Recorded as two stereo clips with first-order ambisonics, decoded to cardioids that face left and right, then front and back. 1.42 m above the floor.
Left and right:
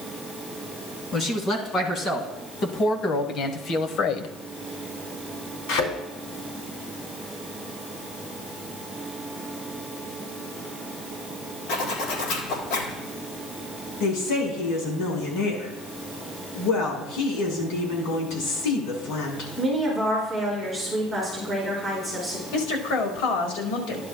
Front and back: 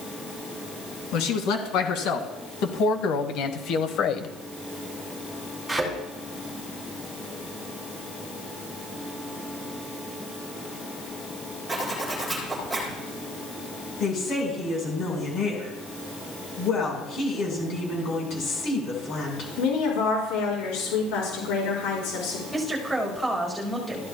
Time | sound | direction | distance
1.1 | a man speaking | 25° left | 2.5 m
5.7 | a thud | 90° left | 4 m
11.7 | a zipper | 90° left | 3.5 m
14.0 | a woman speaking | 55° left | 5 m
19.6 | a woman speaking | straight ahead | 5.5 m
22.5 | a woman speaking | 90° left | 5 m